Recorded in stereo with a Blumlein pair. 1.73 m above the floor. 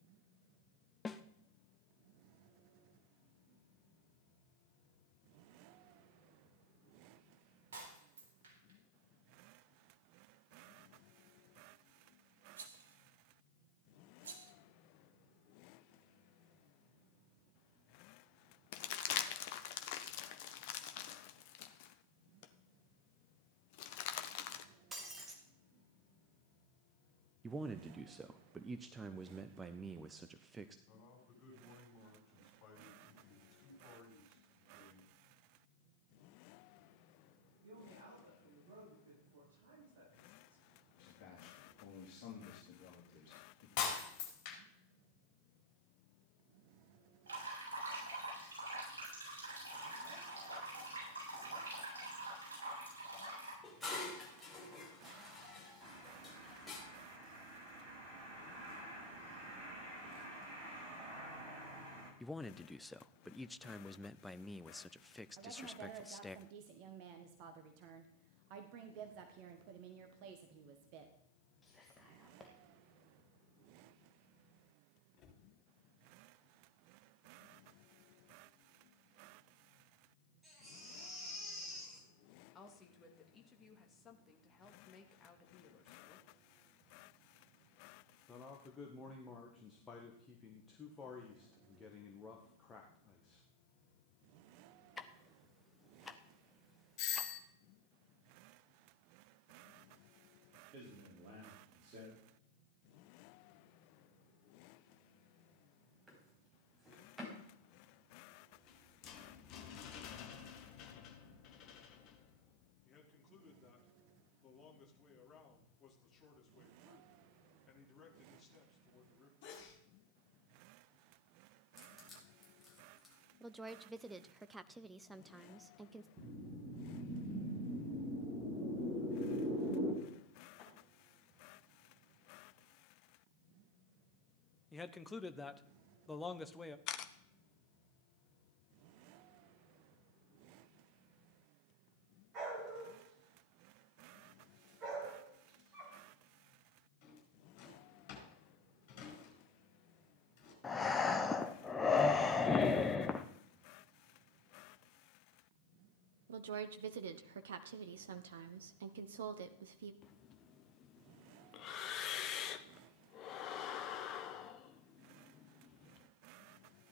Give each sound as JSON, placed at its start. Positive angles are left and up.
{"t": 1.1, "sound": "a snare drum", "azimuth_deg": 10, "distance_m": 0.9}
{"t": 7.7, "sound": "breaking glass", "azimuth_deg": -60, "distance_m": 3.5}
{"t": 12.6, "sound": "a rattle", "azimuth_deg": -65, "distance_m": 1.3}
{"t": 18.7, "sound": "crumpling", "azimuth_deg": 50, "distance_m": 1.2}
{"t": 24.9, "sound": "breaking glass", "azimuth_deg": -20, "distance_m": 2.5}
{"t": 27.4, "sound": "a man speaking", "azimuth_deg": -20, "distance_m": 0.7}
{"t": 30.9, "sound": "a man speaking", "azimuth_deg": 40, "distance_m": 7.0}
{"t": 37.6, "sound": "a woman speaking", "azimuth_deg": -50, "distance_m": 9.5}
{"t": 41.0, "sound": "a man speaking", "azimuth_deg": 45, "distance_m": 3.5}
{"t": 43.8, "sound": "breaking glass", "azimuth_deg": 40, "distance_m": 4.5}
{"t": 47.3, "sound": "dripping", "azimuth_deg": -65, "distance_m": 7.5}
{"t": 53.6, "sound": "dishes clattering", "azimuth_deg": 5, "distance_m": 5.0}
{"t": 55.8, "sound": "a bird", "azimuth_deg": -30, "distance_m": 9.5}
{"t": 62.2, "sound": "a man speaking", "azimuth_deg": 0, "distance_m": 0.6}
{"t": 65.4, "sound": "a woman speaking", "azimuth_deg": -45, "distance_m": 1.5}
{"t": 71.6, "sound": "whispering", "azimuth_deg": 10, "distance_m": 1.8}
{"t": 75.2, "sound": "a cupboard door", "azimuth_deg": 30, "distance_m": 8.5}
{"t": 80.4, "sound": "a baby crying", "azimuth_deg": -15, "distance_m": 6.0}
{"t": 82.5, "sound": "a woman speaking", "azimuth_deg": 15, "distance_m": 2.5}
{"t": 88.3, "sound": "a man speaking", "azimuth_deg": 15, "distance_m": 1.9}
{"t": 95.0, "sound": "ticking", "azimuth_deg": 10, "distance_m": 1.1}
{"t": 97.0, "sound": "a doorbell", "azimuth_deg": 40, "distance_m": 1.4}
{"t": 100.7, "sound": "a man speaking", "azimuth_deg": -40, "distance_m": 4.5}
{"t": 106.1, "sound": "a drawer", "azimuth_deg": -15, "distance_m": 5.0}
{"t": 108.5, "sound": "a rattle", "azimuth_deg": 35, "distance_m": 1.6}
{"t": 112.8, "sound": "a man speaking", "azimuth_deg": 15, "distance_m": 4.5}
{"t": 119.4, "sound": "a sneeze", "azimuth_deg": 45, "distance_m": 5.5}
{"t": 121.8, "sound": "crushing", "azimuth_deg": 0, "distance_m": 5.0}
{"t": 123.4, "sound": "a woman speaking", "azimuth_deg": -10, "distance_m": 0.9}
{"t": 126.2, "sound": "a whoosh", "azimuth_deg": -25, "distance_m": 4.0}
{"t": 130.6, "sound": "a thud", "azimuth_deg": 30, "distance_m": 6.0}
{"t": 134.7, "sound": "a man speaking", "azimuth_deg": 5, "distance_m": 1.1}
{"t": 136.9, "sound": "a camera shutter", "azimuth_deg": 40, "distance_m": 0.9}
{"t": 142.3, "sound": "a dog barking", "azimuth_deg": -30, "distance_m": 4.0}
{"t": 147.0, "sound": "a drawer", "azimuth_deg": 50, "distance_m": 5.0}
{"t": 150.6, "sound": "breathing", "azimuth_deg": 10, "distance_m": 1.1}
{"t": 156.3, "sound": "a woman speaking", "azimuth_deg": -60, "distance_m": 1.0}
{"t": 160.0, "sound": "breathing", "azimuth_deg": 30, "distance_m": 1.0}